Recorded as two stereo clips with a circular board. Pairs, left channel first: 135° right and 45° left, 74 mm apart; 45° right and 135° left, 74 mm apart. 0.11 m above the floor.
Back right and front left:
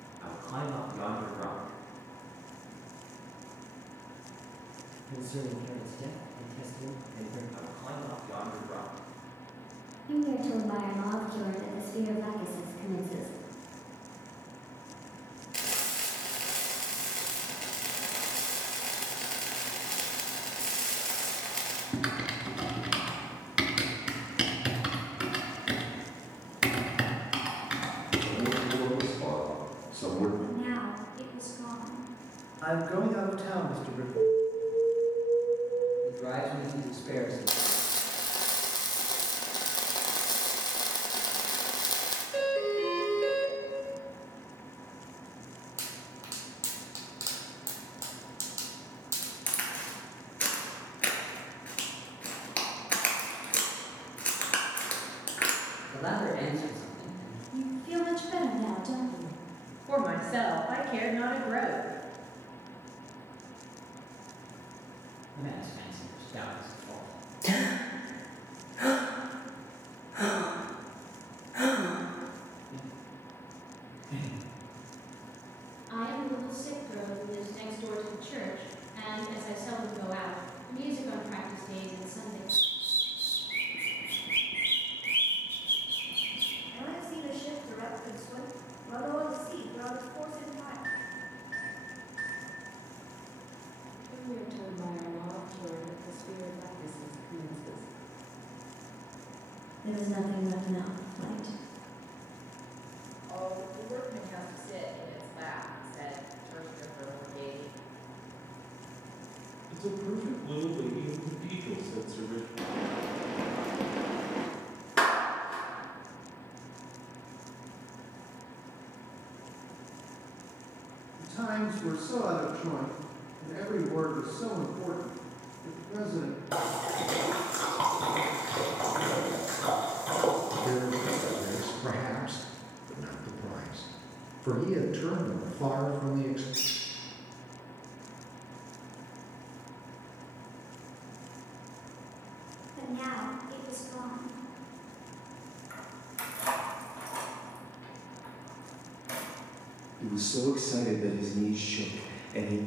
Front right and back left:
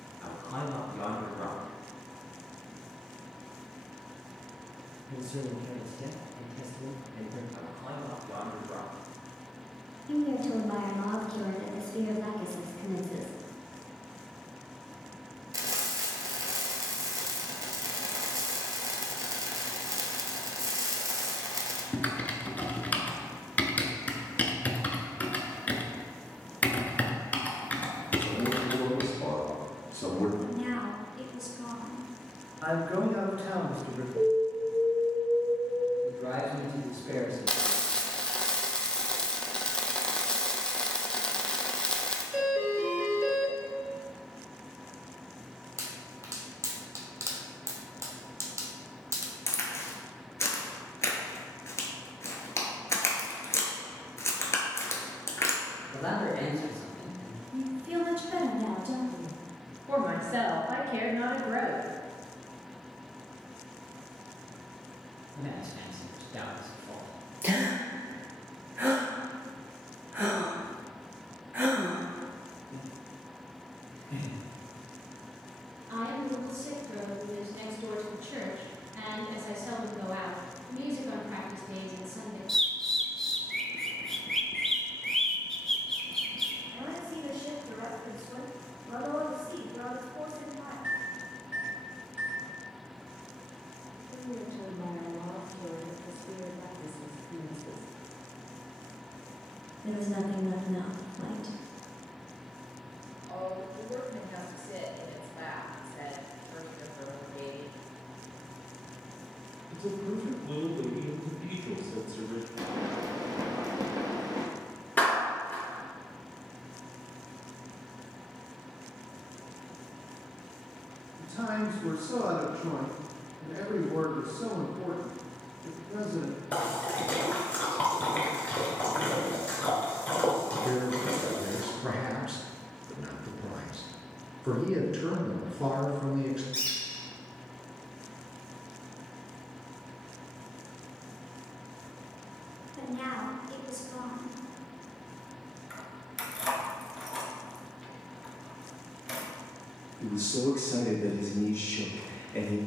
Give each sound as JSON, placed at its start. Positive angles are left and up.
{"t": 0.2, "sound": "a man speaking", "azimuth_deg": 10, "distance_m": 1.4}
{"t": 5.1, "sound": "a man speaking", "azimuth_deg": 65, "distance_m": 1.4}
{"t": 7.5, "sound": "a man speaking", "azimuth_deg": 130, "distance_m": 1.5}
{"t": 10.1, "sound": "a woman speaking", "azimuth_deg": -115, "distance_m": 1.4}
{"t": 15.5, "sound": "frying", "azimuth_deg": 145, "distance_m": 0.8}
{"t": 21.9, "sound": "typing on a keyboard", "azimuth_deg": -15, "distance_m": 0.6}
{"t": 28.2, "sound": "a man speaking", "azimuth_deg": -75, "distance_m": 1.5}
{"t": 30.4, "sound": "a woman speaking", "azimuth_deg": -150, "distance_m": 1.2}
{"t": 32.6, "sound": "a man speaking", "azimuth_deg": 145, "distance_m": 1.2}
{"t": 34.1, "sound": "an alarm", "azimuth_deg": 90, "distance_m": 1.9}
{"t": 36.0, "sound": "a man speaking", "azimuth_deg": 150, "distance_m": 1.9}
{"t": 37.5, "sound": "frying", "azimuth_deg": -125, "distance_m": 0.6}
{"t": 42.3, "sound": "a doorbell", "azimuth_deg": 145, "distance_m": 1.6}
{"t": 45.8, "sound": "a pop", "azimuth_deg": 90, "distance_m": 0.9}
{"t": 49.5, "sound": "a crack", "azimuth_deg": -75, "distance_m": 0.8}
{"t": 55.9, "sound": "a man speaking", "azimuth_deg": -95, "distance_m": 1.9}
{"t": 57.5, "sound": "a woman speaking", "azimuth_deg": 160, "distance_m": 1.2}
{"t": 59.9, "sound": "a woman speaking", "azimuth_deg": 115, "distance_m": 1.4}
{"t": 65.3, "sound": "a man speaking", "azimuth_deg": 75, "distance_m": 1.3}
{"t": 67.4, "sound": "a gasp", "azimuth_deg": -170, "distance_m": 1.2}
{"t": 72.7, "sound": "laughter", "azimuth_deg": -65, "distance_m": 1.7}
{"t": 75.9, "sound": "a woman speaking", "azimuth_deg": 160, "distance_m": 1.7}
{"t": 82.5, "sound": "a bird", "azimuth_deg": -125, "distance_m": 0.6}
{"t": 86.7, "sound": "a woman speaking", "azimuth_deg": 145, "distance_m": 1.9}
{"t": 90.8, "sound": "a microwave", "azimuth_deg": 105, "distance_m": 1.3}
{"t": 94.1, "sound": "a woman speaking", "azimuth_deg": -35, "distance_m": 1.3}
{"t": 99.8, "sound": "a woman speaking", "azimuth_deg": -130, "distance_m": 1.5}
{"t": 103.3, "sound": "a woman speaking", "azimuth_deg": -10, "distance_m": 1.3}
{"t": 109.7, "sound": "a man speaking", "azimuth_deg": 105, "distance_m": 1.7}
{"t": 112.6, "sound": "a pop", "azimuth_deg": 130, "distance_m": 1.0}
{"t": 115.0, "sound": "a clap", "azimuth_deg": -70, "distance_m": 1.6}
{"t": 121.2, "sound": "a man speaking", "azimuth_deg": 120, "distance_m": 1.6}
{"t": 126.5, "sound": "a splash", "azimuth_deg": 0, "distance_m": 1.2}
{"t": 130.6, "sound": "a man speaking", "azimuth_deg": 80, "distance_m": 1.1}
{"t": 136.5, "sound": "a bird", "azimuth_deg": -95, "distance_m": 1.2}
{"t": 142.8, "sound": "a woman speaking", "azimuth_deg": -125, "distance_m": 1.5}
{"t": 145.7, "sound": "keys jangling", "azimuth_deg": -140, "distance_m": 0.9}
{"t": 150.0, "sound": "a man speaking", "azimuth_deg": -70, "distance_m": 1.9}